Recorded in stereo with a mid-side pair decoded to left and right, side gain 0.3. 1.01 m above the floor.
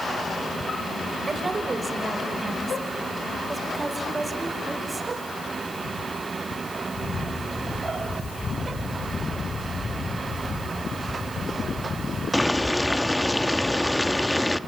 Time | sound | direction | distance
1.3 | a woman speaking | 50° right | 4.5 m
6.9 | a camera shutter | 45° left | 9.5 m
12.3 | boiling | 5° left | 1.1 m